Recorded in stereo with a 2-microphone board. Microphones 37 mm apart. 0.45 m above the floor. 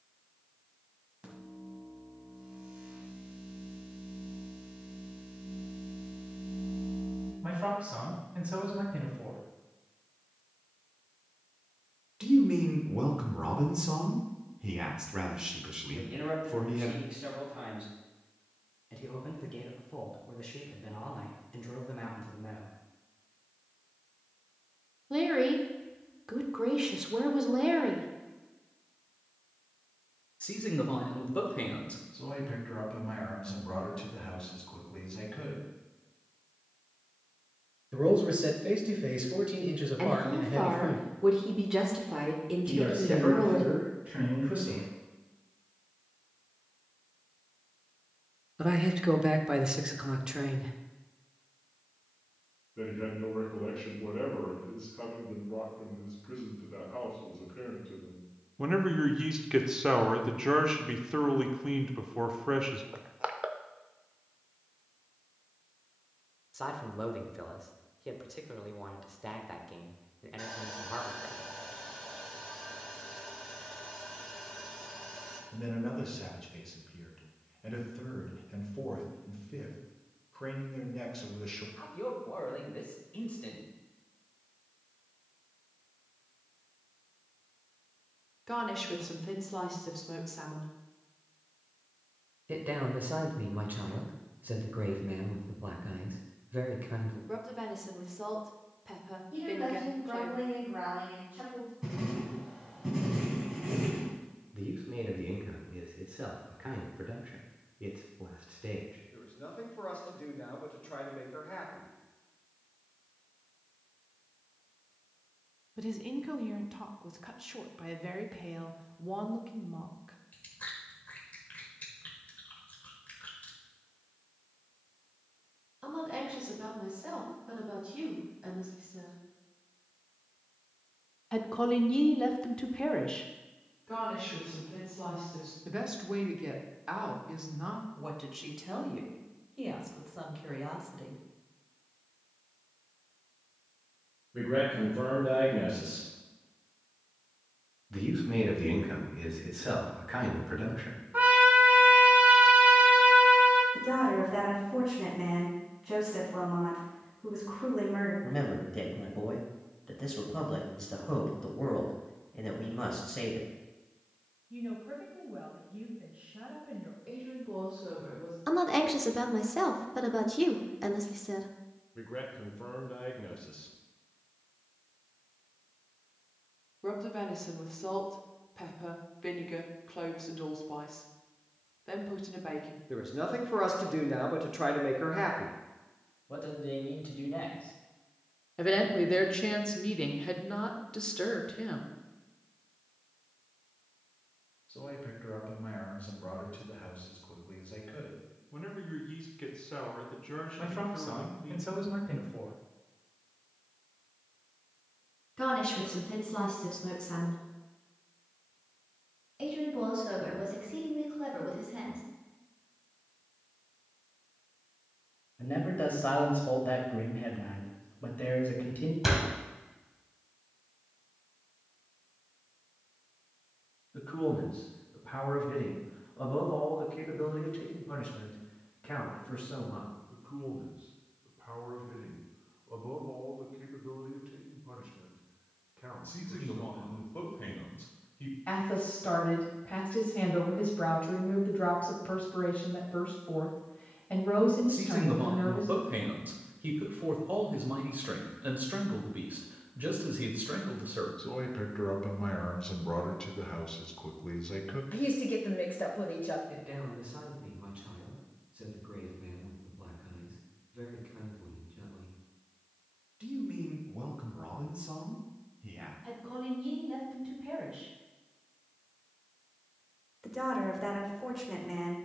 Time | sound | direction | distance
1.2 | a microwave | 35° right (ahead or behind) | 2 m
7.4 | a man speaking | 35° right (ahead or behind) | 3 m
12.2 | a man speaking | 20° right (ahead or behind) | 1.4 m
15.9 | a man speaking | 25° right (ahead or behind) | 4 m
18.9 | a man speaking | 20° left (ahead or behind) | 1.1 m
25.1 | a woman speaking | 15° right (ahead or behind) | 1.0 m
30.4 | a man speaking | 40° left (ahead or behind) | 1.2 m
32.1 | a man speaking | 20° left (ahead or behind) | 3 m
37.9 | a man speaking | 30° right (ahead or behind) | 1.5 m
40.0 | a woman speaking | 15° right (ahead or behind) | 0.9 m
42.6 | a man speaking | 40° right (ahead or behind) | 4 m
48.6 | a man speaking | 20° right (ahead or behind) | 0.7 m
52.8 | a man speaking | 5° left (ahead or behind) | 4 m
58.6 | a man speaking | 20° right (ahead or behind) | 0.7 m
62.9 | crushing | 35° right (ahead or behind) | 0.5 m
66.5 | a man speaking | centre (ahead or behind) | 1.0 m
70.4 | sawing | 10° left (ahead or behind) | 3 m
75.5 | a man speaking | 10° left (ahead or behind) | 1.9 m
81.8 | a man speaking | 40° left (ahead or behind) | 1.5 m
88.5 | a woman speaking | 5° left (ahead or behind) | 1.1 m
92.5 | a man speaking | 60° right (ahead or behind) | 1.3 m
97.3 | a woman speaking | 10° right (ahead or behind) | 1.1 m
99.3 | a woman speaking | 50° right (ahead or behind) | 2.5 m
101.8 | writing | 15° right (ahead or behind) | 2.5 m
104.5 | a man speaking | 35° right (ahead or behind) | 1.0 m
109.1 | a man speaking | 40° left (ahead or behind) | 1.8 m
115.8 | a woman speaking | 10° right (ahead or behind) | 0.7 m
120.3 | chewing | 45° left (ahead or behind) | 1.4 m
125.8 | a woman speaking | 25° right (ahead or behind) | 3 m
131.3 | a woman speaking | 20° left (ahead or behind) | 0.7 m
133.9 | a woman speaking | 10° left (ahead or behind) | 4 m
135.7 | a woman speaking | 20° right (ahead or behind) | 1.0 m
138.0 | a woman speaking | 5° right (ahead or behind) | 1.5 m
144.3 | a man speaking | 15° right (ahead or behind) | 4 m
147.9 | a man speaking | centre (ahead or behind) | 2.5 m
151.1 | a trumpet | 55° right (ahead or behind) | 1.2 m
153.7 | a woman speaking | 5° right (ahead or behind) | 3.5 m
158.2 | a man speaking | 10° left (ahead or behind) | 2 m
164.5 | a woman speaking | 35° right (ahead or behind) | 3 m
167.1 | a woman speaking | 20° right (ahead or behind) | 1.2 m
168.5 | a woman speaking | centre (ahead or behind) | 0.7 m
171.9 | a man speaking | 25° left (ahead or behind) | 0.9 m
176.8 | a woman speaking | 10° left (ahead or behind) | 1.0 m
182.9 | a man speaking | 10° right (ahead or behind) | 0.7 m
186.3 | a man speaking | 45° left (ahead or behind) | 2.0 m
188.6 | a woman speaking | 20° left (ahead or behind) | 0.9 m
194.7 | a man speaking | 40° left (ahead or behind) | 1.7 m
198.5 | a man speaking | 25° left (ahead or behind) | 1.5 m
200.6 | a man speaking | 5° right (ahead or behind) | 1.6 m
205.4 | a woman speaking | 25° left (ahead or behind) | 3.5 m
209.4 | a woman speaking | 30° right (ahead or behind) | 3.5 m
215.4 | a man speaking | 55° left (ahead or behind) | 1.6 m
219.0 | a door slam | 10° right (ahead or behind) | 1.5 m
223.9 | a man speaking | 35° left (ahead or behind) | 2 m
230.1 | a man speaking | 35° right (ahead or behind) | 1.9 m
236.0 | a man speaking | 60° left (ahead or behind) | 1.8 m
238.5 | a woman speaking | 45° left (ahead or behind) | 2.5 m
244.7 | a man speaking | 55° right (ahead or behind) | 1.5 m
251.2 | a man speaking | 20° left (ahead or behind) | 1.1 m
254.9 | a woman speaking | 55° left (ahead or behind) | 1.4 m
256.5 | a man speaking | 30° right (ahead or behind) | 3.5 m
263.2 | a man speaking | 35° right (ahead or behind) | 1.7 m
266.0 | a woman speaking | 25° right (ahead or behind) | 3 m
270.2 | a woman speaking | 5° right (ahead or behind) | 1.3 m